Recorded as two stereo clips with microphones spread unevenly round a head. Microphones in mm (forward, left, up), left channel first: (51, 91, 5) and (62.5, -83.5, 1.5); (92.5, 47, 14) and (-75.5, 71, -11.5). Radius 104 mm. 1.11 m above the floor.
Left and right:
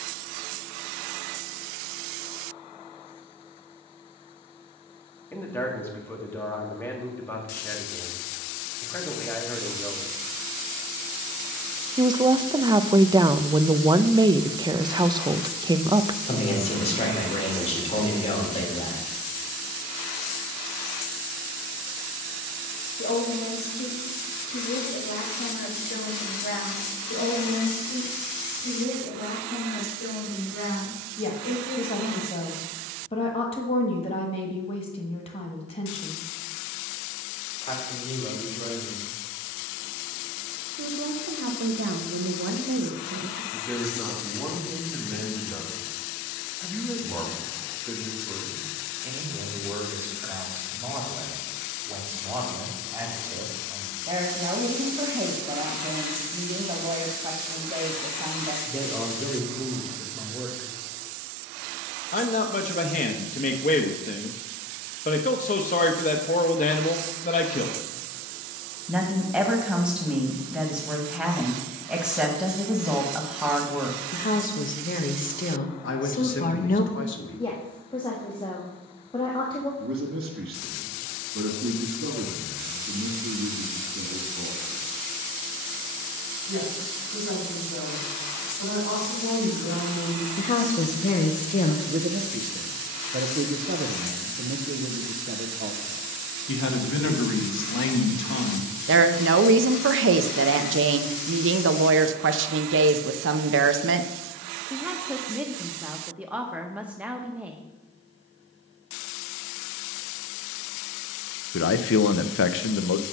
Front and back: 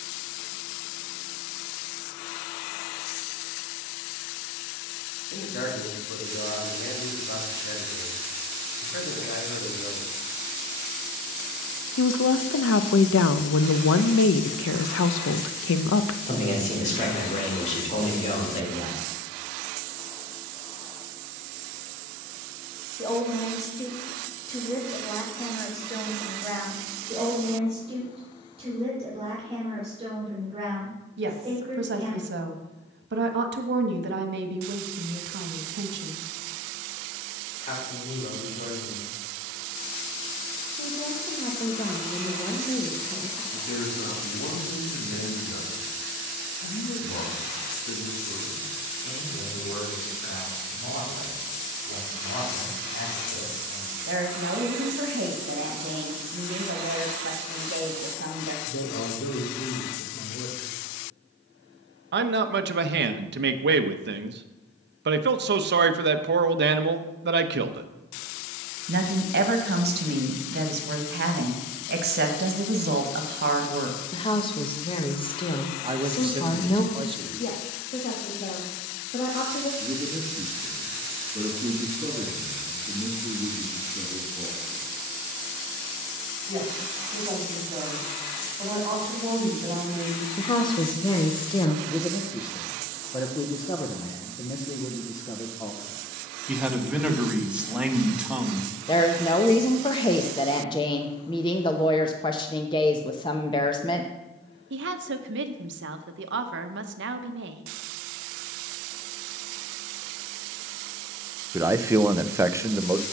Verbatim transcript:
In the darkness before the dawn, the man moved about his bed again, and presently I heard him groan. He was less than halfway down when the one maid of Kara's household came up. Something had seemed to strike my brain when she told me to go and play with Lad. The old man speaks. He lives at Black Hammer of stones in the ground. The old man speaks. He lives at Black Hammer of stones in the ground. Yes, yes, I think so. But I ought to warn you that I may be wasting your time and attention. Captain Nemo rejoined me. He was less than halfway down when the one maid came up. But there is not one wretched man who does it. Have you read Marvelous, the new story? Any word is pronounced maudlin. What's maudlin? Adjective. There is no reason for haste, Aunt Jane. Reading the Lord's Questions Days this Sunday. They are very pleased with my work. I'm not much of a hand to make way with things, but I felt so sorry for that poor old animal that I killed it. Nothing ever comes to me that is worth having, except as the result of hard work. The house was very still. I went so to far, no question. Yes, Professor Carroll, but I ought to work with the mystery story. But if we discover things, the mystery will be discovered also. Yes, yes, I think so. But I ought to warn you that I may... The house was very still. With the mystery story. But if we discover the man, the mystery will be discovered also. He had a vinegary, slangy tongue. There is no reason for haste, said Aunt Jane, meeting the lawyer's questioning gaze with some embarrassment. He had so committed himself that the offer must now be made. Could I feel an affection to most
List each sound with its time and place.
5.3 s a man speaking: 15° left, 2.5 m
12.0 s a woman speaking: 20° right, 0.6 m
16.3 s a man speaking: 40° left, 4 m
23.0 s a woman speaking: 65° left, 2.5 m
27.1 s a woman speaking: 110° left, 4 m
31.2 s a woman speaking: 160° left, 1.3 m
37.6 s a man speaking: 35° left, 4 m
40.8 s a woman speaking: 80° right, 1.2 m
43.5 s a man speaking: 15° left, 2 m
49.0 s a man speaking: 10° right, 3 m
54.1 s a woman speaking: 150° right, 1.3 m
58.6 s a man speaking: 5° left, 1.8 m
62.1 s a man speaking: 150° left, 0.8 m
68.9 s a woman speaking: 170° right, 1.2 m
74.1 s a woman speaking: 55° left, 1.3 m
75.8 s a man speaking: 120° left, 1.3 m
77.4 s a woman speaking: 30° left, 1.5 m
79.8 s a man speaking: 125° right, 1.8 m
86.5 s a woman speaking: 110° left, 3.5 m
90.4 s a woman speaking: 55° left, 0.9 m
91.9 s a man speaking: 85° right, 0.7 m
96.5 s a man speaking: 90° left, 1.5 m
98.9 s a woman speaking: 80° right, 0.7 m
104.7 s a woman speaking: 170° right, 0.8 m
111.5 s a man speaking: 100° left, 0.6 m